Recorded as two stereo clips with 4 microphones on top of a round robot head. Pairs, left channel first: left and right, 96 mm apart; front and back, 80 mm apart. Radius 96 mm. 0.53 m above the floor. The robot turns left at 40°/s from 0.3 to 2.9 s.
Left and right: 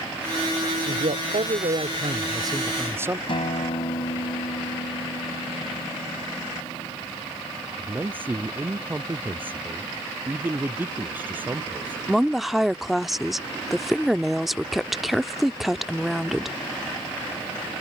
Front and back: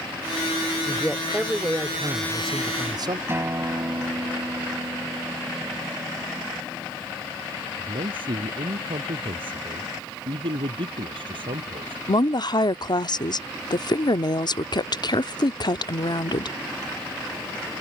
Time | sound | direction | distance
0.9 | a man speaking | 70° right | ?
3.3 | a guitar | 120° left | ?
7.8 | a man speaking | 160° right | ?
12.1 | a woman speaking | straight ahead | ?